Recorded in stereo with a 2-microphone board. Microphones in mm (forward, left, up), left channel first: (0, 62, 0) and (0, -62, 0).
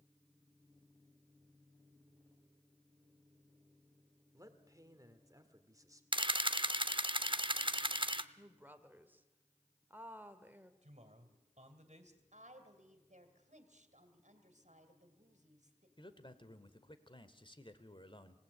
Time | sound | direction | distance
4.3 | a man speaking | 25° right (ahead or behind) | 1.9 m
6.1 | a camera shutter | 40° right (ahead or behind) | 0.6 m
8.4 | a woman speaking | 15° right (ahead or behind) | 1.8 m
10.8 | a man speaking | 60° right (ahead or behind) | 2.5 m
12.3 | a woman speaking | 65° right (ahead or behind) | 2.5 m
16.0 | a man speaking | 40° left (ahead or behind) | 1.4 m